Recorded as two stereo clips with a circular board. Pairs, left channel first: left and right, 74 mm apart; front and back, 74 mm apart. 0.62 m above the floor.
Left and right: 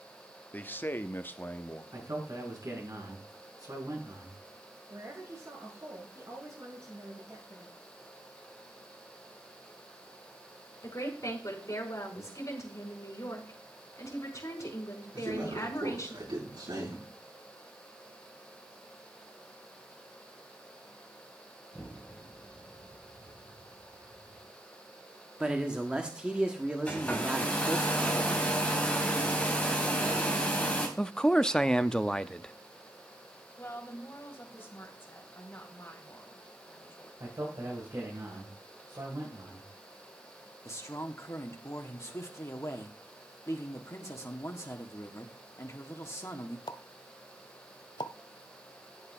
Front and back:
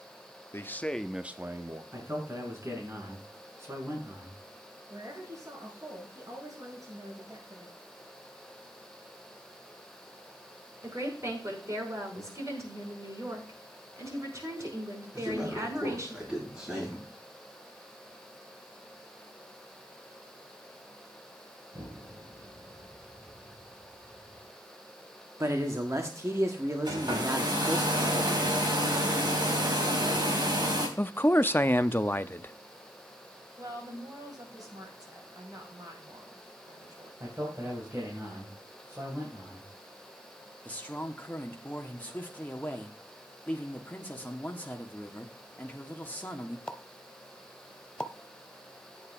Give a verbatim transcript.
They say, Miss Langmore. I felt that I was getting on, so I went on. Wherever he saw a hole, he always wanted to know the depth of it. A great banquet of farewell was given to him in New York, and he returned to England bearing the admiration. I didn't sing. But it is a less tedious realism than that of Of course I am delighted. Well, the morals of the smart set are not my morals. I felt that I was getting on, so I went on. The strong current bore him swiftly away, leaving the princess on one side of the river and her little son on the...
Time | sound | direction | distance
0.5 | a man speaking | 35° left | 1.0 m
1.9 | a man speaking | 130° right | 5.5 m
4.9 | a woman speaking | 130° right | 7 m
10.8 | a woman speaking | 135° left | 5.5 m
15.1 | a man speaking | 100° right | 9.5 m
21.7 | an explosion | 160° right | 5 m
25.4 | a man speaking | 160° right | 1.5 m
26.9 | a hair dryer | 165° left | 3.5 m
31.0 | a man speaking | 20° left | 0.6 m
33.6 | a woman speaking | 150° left | 4 m
37.2 | a man speaking | 125° right | 4 m
40.6 | a man speaking | 60° left | 1.3 m
46.7 | a pop | 80° left | 0.9 m